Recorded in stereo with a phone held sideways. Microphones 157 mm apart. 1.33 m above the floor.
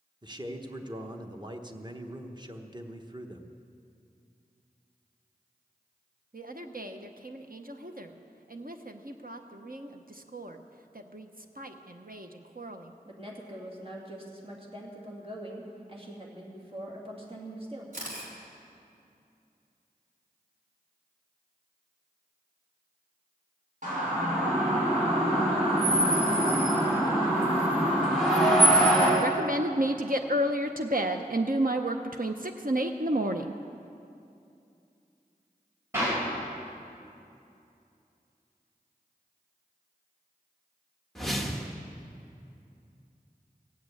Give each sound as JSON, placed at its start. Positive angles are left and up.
{"t": 0.2, "sound": "a man speaking", "side_deg": -30, "distance_m": 1.0}
{"t": 6.3, "sound": "a woman speaking", "side_deg": -65, "distance_m": 1.0}
{"t": 13.1, "sound": "a woman speaking", "side_deg": -35, "distance_m": 2.5}
{"t": 17.9, "sound": "a camera shutter", "side_deg": -55, "distance_m": 3.5}
{"t": 23.8, "sound": "a siren", "side_deg": -55, "distance_m": 7.0}
{"t": 29.2, "sound": "a woman speaking", "side_deg": -65, "distance_m": 0.6}
{"t": 35.9, "sound": "a clap", "side_deg": -15, "distance_m": 6.5}
{"t": 41.1, "sound": "a whoosh", "side_deg": 0, "distance_m": 1.2}